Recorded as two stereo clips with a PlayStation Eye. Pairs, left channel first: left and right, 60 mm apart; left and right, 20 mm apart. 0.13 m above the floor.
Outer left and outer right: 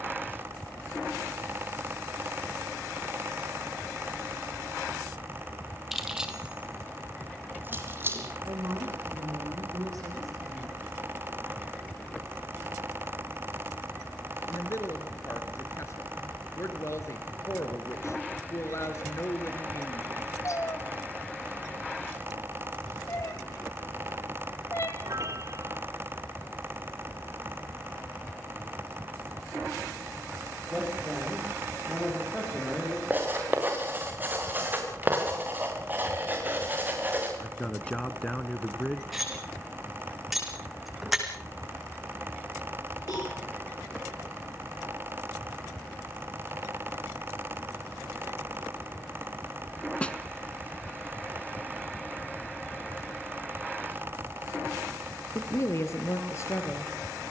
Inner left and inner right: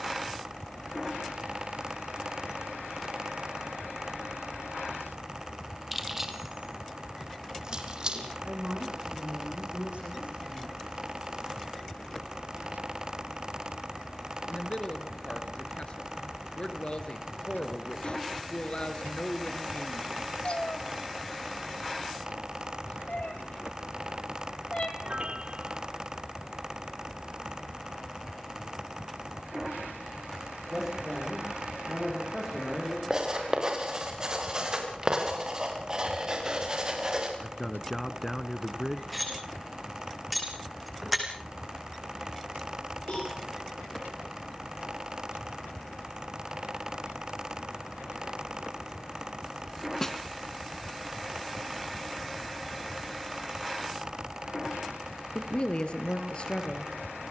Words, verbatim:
In the middle of the park, the castle, where dwells a horrible witch who allows no living being. Just then, one of the customers... I've got a job down near the bridge. It really isn't worth the struggle.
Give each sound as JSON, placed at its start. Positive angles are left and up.
{"t": 5.9, "sound": "keys jangling", "side_deg": -5, "distance_m": 3.0}
{"t": 8.4, "sound": "a woman speaking", "side_deg": -65, "distance_m": 9.5}
{"t": 14.5, "sound": "a man speaking", "side_deg": 50, "distance_m": 2.0}
{"t": 20.4, "sound": "a cat meowing", "side_deg": 50, "distance_m": 1.9}
{"t": 25.0, "sound": "a piano", "side_deg": -55, "distance_m": 0.8}
{"t": 30.7, "sound": "a man speaking", "side_deg": 10, "distance_m": 9.0}
{"t": 33.1, "sound": "writing", "side_deg": -30, "distance_m": 6.0}
{"t": 37.4, "sound": "a man speaking", "side_deg": 20, "distance_m": 1.1}
{"t": 39.1, "sound": "cutlery clinking", "side_deg": 0, "distance_m": 5.5}
{"t": 43.1, "sound": "a cowbell", "side_deg": 85, "distance_m": 10.0}
{"t": 50.0, "sound": "a snare drum", "side_deg": 20, "distance_m": 1.0}
{"t": 55.4, "sound": "a woman speaking", "side_deg": 50, "distance_m": 2.5}